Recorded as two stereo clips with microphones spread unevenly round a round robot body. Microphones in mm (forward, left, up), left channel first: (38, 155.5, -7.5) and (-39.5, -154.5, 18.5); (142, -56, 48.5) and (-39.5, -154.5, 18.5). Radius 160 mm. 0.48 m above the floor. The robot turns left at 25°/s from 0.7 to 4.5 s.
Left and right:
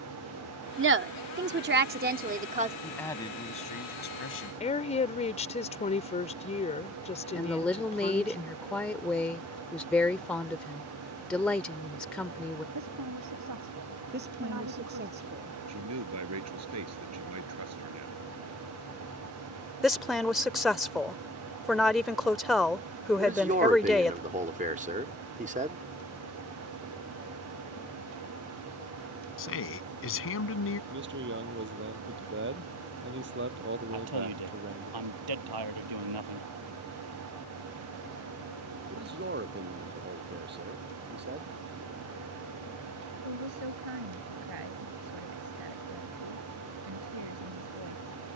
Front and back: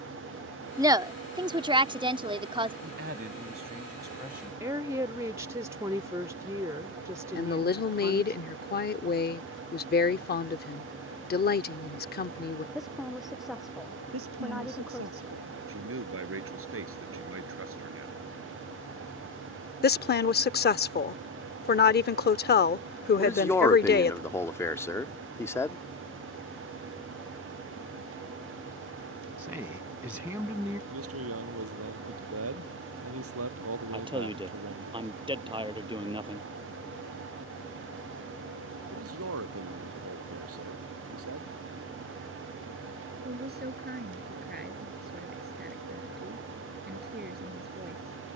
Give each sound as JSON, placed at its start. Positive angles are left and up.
{"t": 0.8, "sound": "a woman speaking", "azimuth_deg": -115}
{"t": 2.8, "sound": "a man speaking", "azimuth_deg": 165}
{"t": 4.6, "sound": "a woman speaking", "azimuth_deg": 140}
{"t": 7.3, "sound": "a woman speaking", "azimuth_deg": -5}
{"t": 12.8, "sound": "a woman speaking", "azimuth_deg": -65}
{"t": 14.1, "sound": "a woman speaking", "azimuth_deg": -165}
{"t": 15.7, "sound": "a man speaking", "azimuth_deg": -145}
{"t": 19.8, "sound": "a woman speaking", "azimuth_deg": -10}
{"t": 23.2, "sound": "a man speaking", "azimuth_deg": -55}
{"t": 29.4, "sound": "a man speaking", "azimuth_deg": 125}
{"t": 30.9, "sound": "a man speaking", "azimuth_deg": -160}
{"t": 33.9, "sound": "a man speaking", "azimuth_deg": -85}
{"t": 38.9, "sound": "a man speaking", "azimuth_deg": -165}
{"t": 43.2, "sound": "a woman speaking", "azimuth_deg": -115}